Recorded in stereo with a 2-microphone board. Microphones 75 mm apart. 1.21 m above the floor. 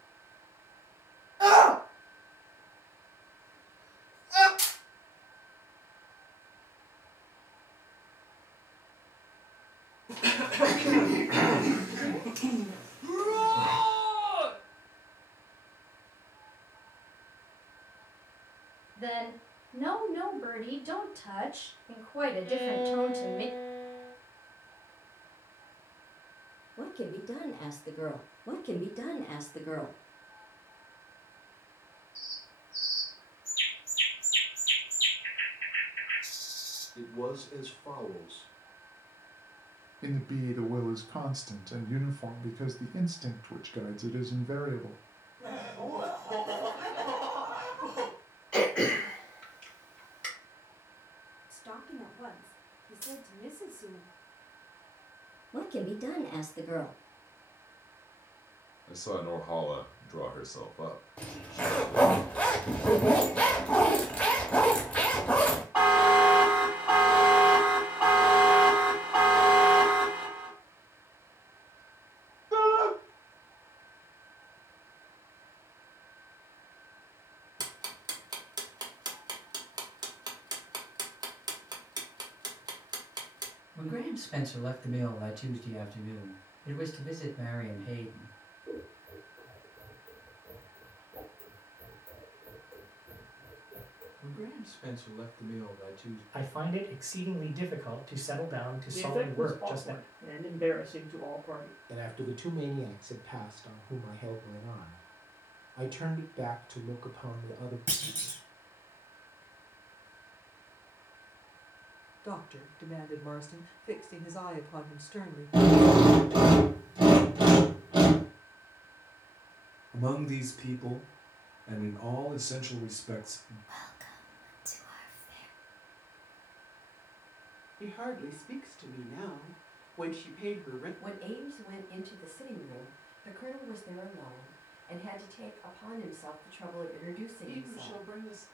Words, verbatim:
Then, no, no, Birdie, don't touch, in quite a different tone to me. What can be done? Asked the girl. What can be done? Asked the girl. It was as follows. In the bee, the will is constant and uniform because the instinct which guides it is invariable. Stopping at once, he said to Missus Sue. What can be done? Asked the girl. I saw Norhala draw herself up. When Graham Spencer left the mill that Tuesday afternoon, it was to visit Marion Hayden. When Graham Spencer left the mill that Tuesday... I find it exceedingly difficult to settle down to the solid work just then. And embarrassing to all parties. That after the two maniacs had passed on whom I held my eye, I turned it back to look upon the other... Doctor, demanded Marston, fixing his eye upon him sternly. Among these people, and in all essential respects... Welcome to our fair. He hardly speaks to me now. When she paid her rent... When Ames went into the sitting room, the colonel was there alone, and had to take upon himself the trouble of introducing himself. He shall bring us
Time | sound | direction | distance
1.4 | a shout | 70° right (ahead or behind) | 0.9 m
4.6 | a camera shutter | 5° right (ahead or behind) | 2 m
10.1 | throat clearing | 30° right (ahead or behind) | 1.1 m
13.0 | a shout | 60° right (ahead or behind) | 0.7 m
19.0 | a woman speaking | 30° right (ahead or behind) | 1.3 m
22.4 | a violin | 15° left (ahead or behind) | 1.1 m
26.8 | a woman speaking | 50° left (ahead or behind) | 0.6 m
28.5 | a woman speaking | 30° left (ahead or behind) | 0.7 m
32.1 | a bird | 30° left (ahead or behind) | 1.7 m
37.0 | a man speaking | 20° left (ahead or behind) | 1.5 m
40.0 | a man speaking | 55° right (ahead or behind) | 0.6 m
45.4 | laughter | 40° right (ahead or behind) | 1.2 m
48.5 | throat clearing | 10° left (ahead or behind) | 1.7 m
51.5 | a woman speaking | 20° left (ahead or behind) | 1.7 m
53.0 | a dropped coin | 35° left (ahead or behind) | 0.7 m
55.5 | a woman speaking | 35° left (ahead or behind) | 1.7 m
58.9 | a man speaking | 50° left (ahead or behind) | 0.6 m
61.2 | a zipper | 15° left (ahead or behind) | 0.9 m
65.7 | a buzzer | 15° right (ahead or behind) | 1.2 m
72.5 | a shout | 50° right (ahead or behind) | 1.0 m
77.6 | ticking | 60° right (ahead or behind) | 0.6 m
83.8 | a man speaking | 10° right (ahead or behind) | 2 m
88.7 | scissors | 35° right (ahead or behind) | 1.2 m
94.2 | a man speaking | 15° right (ahead or behind) | 1.6 m
96.3 | a man speaking | 50° right (ahead or behind) | 1.0 m
98.9 | a man speaking | 25° right (ahead or behind) | 0.9 m
101.9 | a man speaking | 85° right | 0.9 m
107.9 | a clunk | 25° left (ahead or behind) | 0.7 m
112.2 | a woman speaking | 25° left (ahead or behind) | 0.6 m
115.5 | a drill | 80° right | 0.7 m
119.9 | a man speaking | 45° right (ahead or behind) | 0.9 m
123.7 | whispering | 40° right (ahead or behind) | 0.6 m
127.8 | a woman speaking | 20° left (ahead or behind) | 1.1 m
131.0 | a woman speaking | 30° right (ahead or behind) | 1.4 m
137.5 | a woman speaking | 30° right (ahead or behind) | 1.0 m